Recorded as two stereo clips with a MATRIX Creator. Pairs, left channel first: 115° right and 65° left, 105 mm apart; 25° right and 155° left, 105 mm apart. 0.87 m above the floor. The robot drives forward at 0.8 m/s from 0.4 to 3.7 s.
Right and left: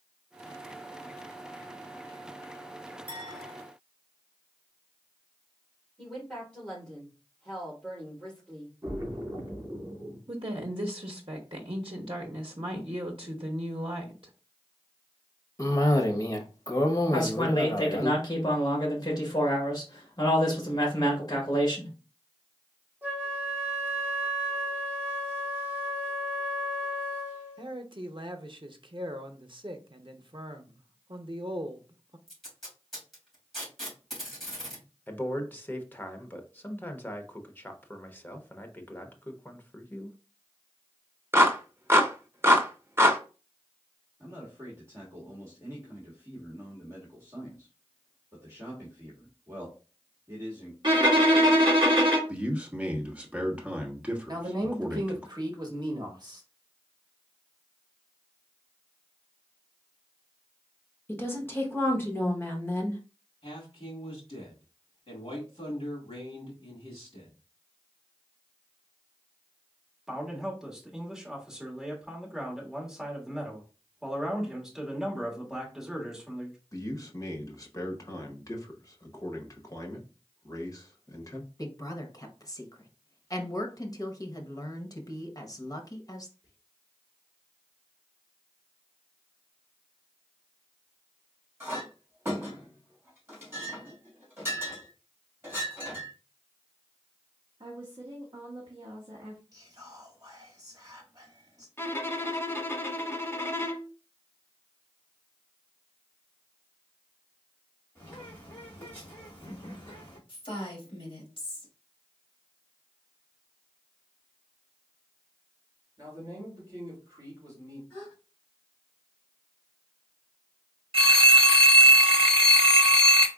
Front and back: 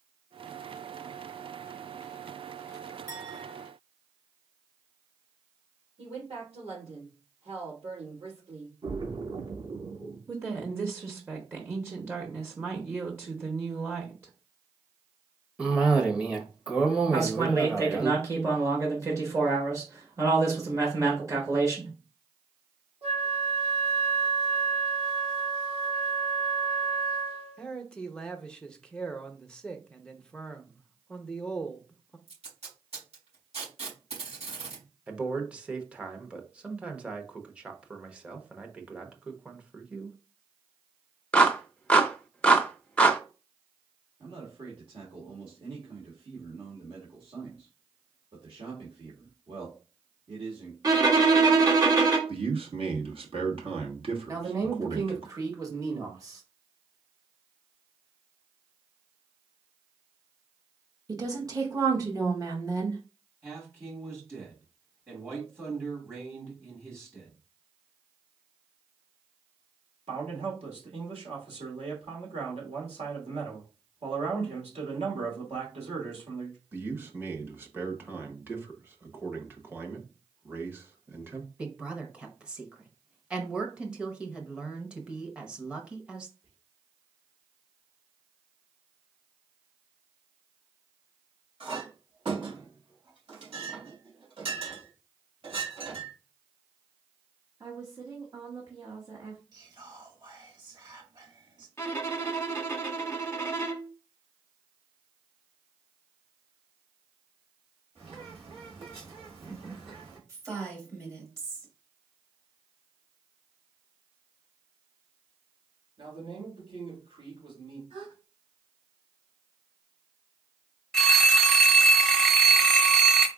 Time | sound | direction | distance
3.1 | a clink | 105° left | 1.8 m
6.0 | a woman speaking | 170° left | 3 m
8.8 | a splash | 125° left | 3 m
10.3 | a woman speaking | 90° left | 0.8 m
15.6 | a cough | 130° right | 0.9 m
17.1 | a man speaking | 155° right | 1.2 m
23.0 | a flute | 135° left | 1.5 m
27.6 | a man speaking | 55° left | 0.7 m
32.3 | tape being pulled | 160° left | 3 m
35.1 | a man speaking | 145° right | 0.7 m
41.3 | a clap | 45° left | 0.6 m
44.2 | a man speaking | 130° left | 1.4 m
50.8 | a violin | 110° left | 1.6 m
52.3 | a man speaking | 145° left | 1.2 m
54.3 | a man speaking | 105° left | 1.2 m
61.1 | a woman speaking | 170° right | 1.0 m
63.4 | a man speaking | 140° right | 2 m
70.1 | a man speaking | 155° left | 2.0 m
76.7 | a man speaking | 145° right | 1.0 m
81.6 | a woman speaking | 130° right | 0.9 m
86.4 | whispering | 145° left | 3 m
91.6 | a clink | 135° left | 3 m
97.6 | a woman speaking | 105° left | 1.3 m
99.5 | whispering | 115° left | 1.7 m
101.8 | a violin | 65° right | 0.7 m
108.0 | a bird | straight behind | 2.5 m
110.3 | a woman speaking | 145° right | 1.8 m
116.0 | a man speaking | 120° left | 3 m
117.9 | a gasp | 170° left | 2.5 m
120.9 | a phone ringing | 65° left | 0.7 m